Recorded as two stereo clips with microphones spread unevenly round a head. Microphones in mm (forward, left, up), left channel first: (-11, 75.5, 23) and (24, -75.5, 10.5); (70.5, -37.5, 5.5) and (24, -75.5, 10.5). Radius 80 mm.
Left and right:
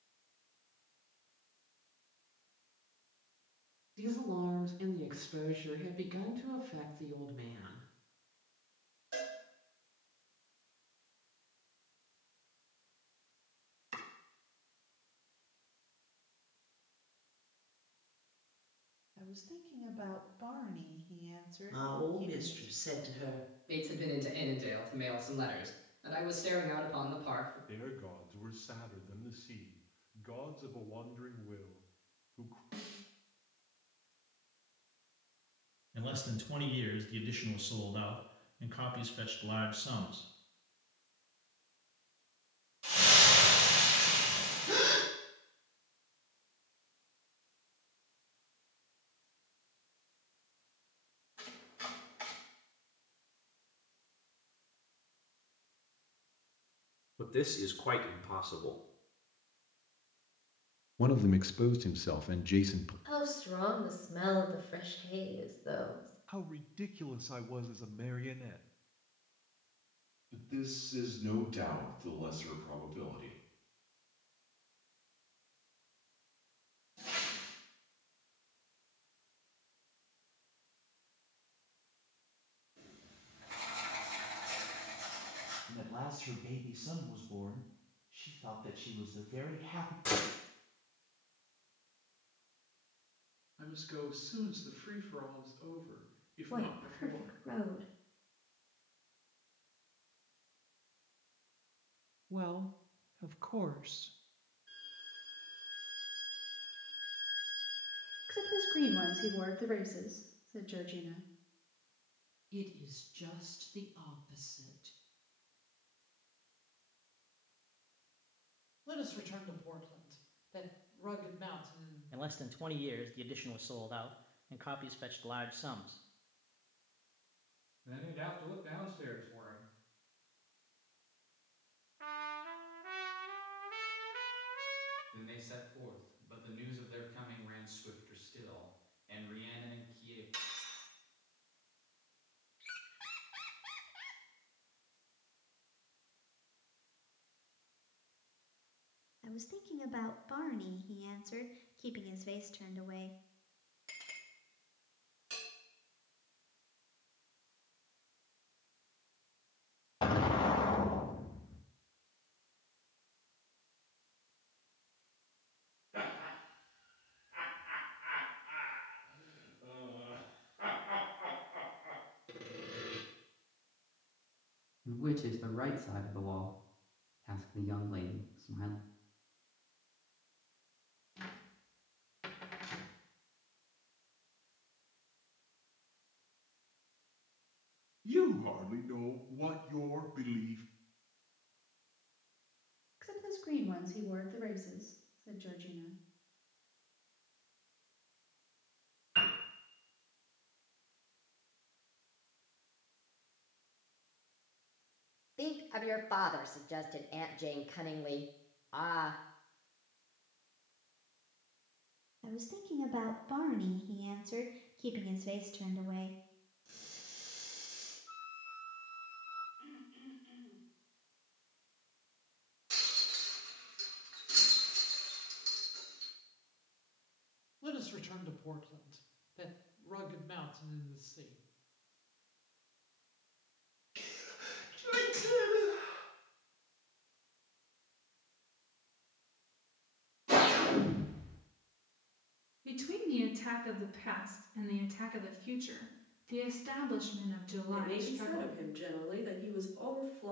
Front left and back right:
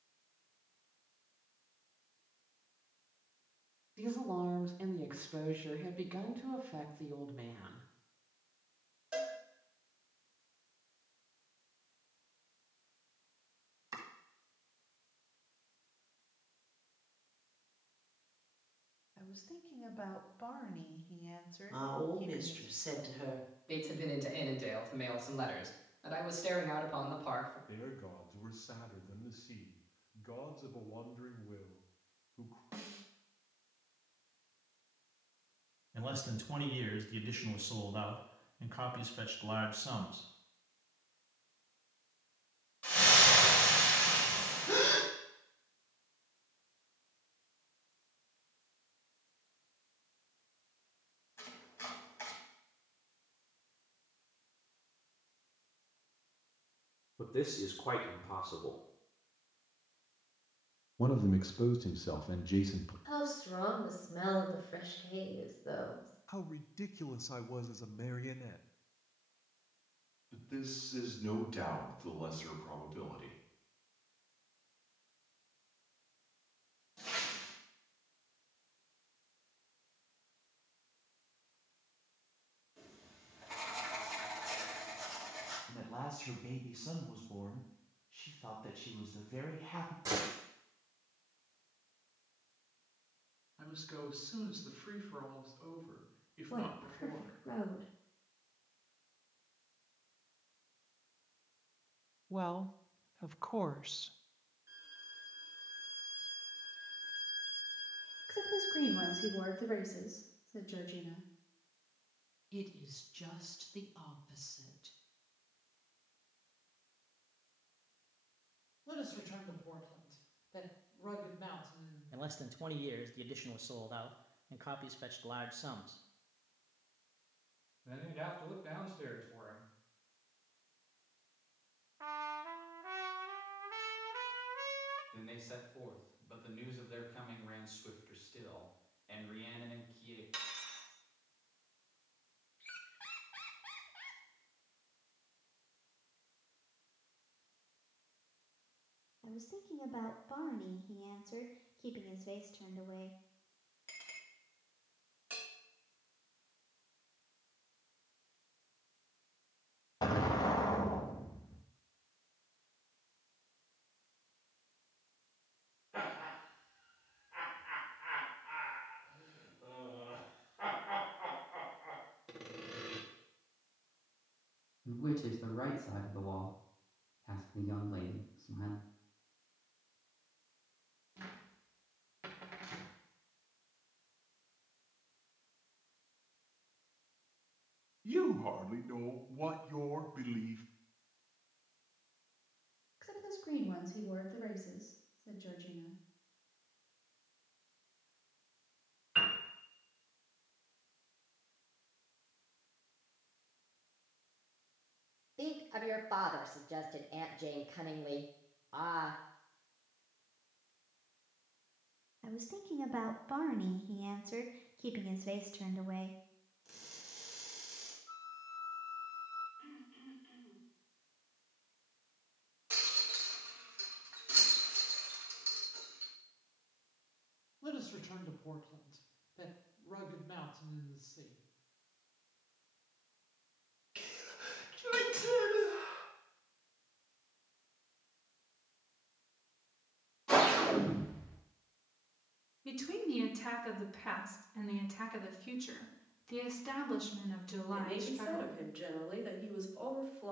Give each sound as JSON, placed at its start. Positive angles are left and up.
{"t": 4.0, "sound": "a woman speaking", "azimuth_deg": -80, "distance_m": 2.5}
{"t": 9.1, "sound": "a cowbell", "azimuth_deg": -65, "distance_m": 4.5}
{"t": 13.9, "sound": "chopping", "azimuth_deg": -125, "distance_m": 1.6}
{"t": 19.2, "sound": "a woman speaking", "azimuth_deg": -25, "distance_m": 1.7}
{"t": 21.7, "sound": "a woman speaking", "azimuth_deg": -75, "distance_m": 3.0}
{"t": 23.7, "sound": "a man speaking", "azimuth_deg": -45, "distance_m": 5.5}
{"t": 27.7, "sound": "a man speaking", "azimuth_deg": 25, "distance_m": 1.6}
{"t": 32.7, "sound": "a snare drum", "azimuth_deg": -105, "distance_m": 1.3}
{"t": 35.9, "sound": "a man speaking", "azimuth_deg": -100, "distance_m": 2.0}
{"t": 42.8, "sound": "a splash", "azimuth_deg": -25, "distance_m": 3.0}
{"t": 44.7, "sound": "a gasp", "azimuth_deg": -10, "distance_m": 3.0}
{"t": 51.4, "sound": "chopping", "azimuth_deg": 0, "distance_m": 2.5}
{"t": 57.2, "sound": "a man speaking", "azimuth_deg": 80, "distance_m": 0.9}
{"t": 61.0, "sound": "a man speaking", "azimuth_deg": 70, "distance_m": 0.5}
{"t": 63.0, "sound": "a woman speaking", "azimuth_deg": 45, "distance_m": 1.8}
{"t": 66.3, "sound": "a man speaking", "azimuth_deg": 5, "distance_m": 0.5}
{"t": 70.3, "sound": "a man speaking", "azimuth_deg": -40, "distance_m": 5.0}
{"t": 77.0, "sound": "a whoosh", "azimuth_deg": -45, "distance_m": 3.0}
{"t": 82.8, "sound": "writing", "azimuth_deg": -55, "distance_m": 3.0}
{"t": 85.7, "sound": "a man speaking", "azimuth_deg": -35, "distance_m": 1.7}
{"t": 90.0, "sound": "a gunshot", "azimuth_deg": 180, "distance_m": 1.6}
{"t": 93.6, "sound": "a woman speaking", "azimuth_deg": -70, "distance_m": 5.0}
{"t": 96.5, "sound": "a woman speaking", "azimuth_deg": 15, "distance_m": 1.2}
{"t": 102.3, "sound": "a woman speaking", "azimuth_deg": -45, "distance_m": 0.5}
{"t": 104.7, "sound": "a violin", "azimuth_deg": -110, "distance_m": 1.8}
{"t": 108.3, "sound": "a woman speaking", "azimuth_deg": 5, "distance_m": 2.5}
{"t": 112.5, "sound": "a woman speaking", "azimuth_deg": -50, "distance_m": 3.0}
{"t": 118.9, "sound": "a man speaking", "azimuth_deg": 40, "distance_m": 2.5}
{"t": 122.1, "sound": "a man speaking", "azimuth_deg": -155, "distance_m": 0.6}
{"t": 127.8, "sound": "a man speaking", "azimuth_deg": -65, "distance_m": 2.0}
{"t": 132.0, "sound": "a trumpet", "azimuth_deg": -110, "distance_m": 0.7}
{"t": 135.1, "sound": "a man speaking", "azimuth_deg": -45, "distance_m": 5.5}
{"t": 140.3, "sound": "cutlery clinking", "azimuth_deg": -70, "distance_m": 2.5}
{"t": 142.6, "sound": "a squeak", "azimuth_deg": 45, "distance_m": 0.7}
{"t": 149.2, "sound": "a woman speaking", "azimuth_deg": 85, "distance_m": 0.8}
{"t": 153.9, "sound": "a clink", "azimuth_deg": -5, "distance_m": 2.5}
{"t": 155.3, "sound": "a bell", "azimuth_deg": -85, "distance_m": 2.5}
{"t": 160.0, "sound": "an explosion", "azimuth_deg": 40, "distance_m": 0.8}
{"t": 165.9, "sound": "laughter", "azimuth_deg": -45, "distance_m": 5.0}
{"t": 172.3, "sound": "sawing", "azimuth_deg": -60, "distance_m": 2.0}
{"t": 174.8, "sound": "a man speaking", "azimuth_deg": 30, "distance_m": 1.7}
{"t": 181.2, "sound": "a cupboard door", "azimuth_deg": -175, "distance_m": 1.0}
{"t": 188.1, "sound": "a man speaking", "azimuth_deg": -85, "distance_m": 1.4}
{"t": 193.0, "sound": "a woman speaking", "azimuth_deg": 25, "distance_m": 2.0}
{"t": 199.2, "sound": "a piano", "azimuth_deg": -60, "distance_m": 5.5}
{"t": 205.4, "sound": "a woman speaking", "azimuth_deg": 175, "distance_m": 1.0}
{"t": 212.2, "sound": "a woman speaking", "azimuth_deg": -125, "distance_m": 0.8}
{"t": 216.7, "sound": "crushing", "azimuth_deg": -60, "distance_m": 3.5}
{"t": 218.1, "sound": "a flute", "azimuth_deg": 30, "distance_m": 0.6}
{"t": 219.6, "sound": "throat clearing", "azimuth_deg": -35, "distance_m": 5.5}
{"t": 222.7, "sound": "a rattle", "azimuth_deg": -85, "distance_m": 1.5}
{"t": 227.6, "sound": "a man speaking", "azimuth_deg": 45, "distance_m": 1.3}
{"t": 233.9, "sound": "a sneeze", "azimuth_deg": -70, "distance_m": 5.0}
{"t": 240.3, "sound": "a whoosh", "azimuth_deg": -40, "distance_m": 4.5}
{"t": 242.7, "sound": "a woman speaking", "azimuth_deg": -45, "distance_m": 3.0}
{"t": 247.7, "sound": "a woman speaking", "azimuth_deg": -65, "distance_m": 5.0}